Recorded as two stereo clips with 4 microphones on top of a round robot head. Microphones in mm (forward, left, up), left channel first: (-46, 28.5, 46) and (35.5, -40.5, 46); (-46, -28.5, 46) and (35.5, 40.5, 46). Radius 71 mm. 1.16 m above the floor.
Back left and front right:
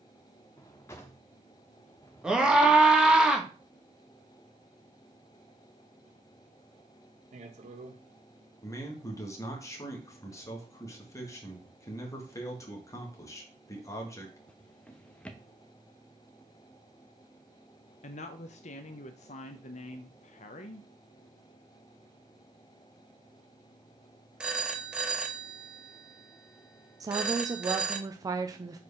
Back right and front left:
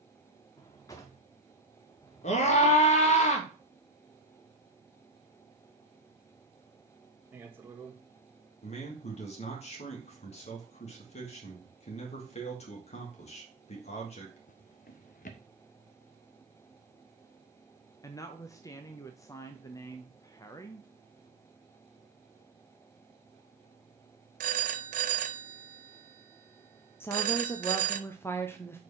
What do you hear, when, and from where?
0.6 s a drawer: 175° right, 0.7 m
2.2 s a scream: 125° right, 1.7 m
7.3 s a man speaking: 30° right, 1.4 m
8.6 s a man speaking: 160° right, 1.7 m
14.5 s a drawer: 140° right, 0.8 m
18.0 s a woman speaking: 160° left, 0.6 m
24.4 s a phone ringing: 40° left, 0.6 m
27.0 s a woman speaking: 80° right, 0.7 m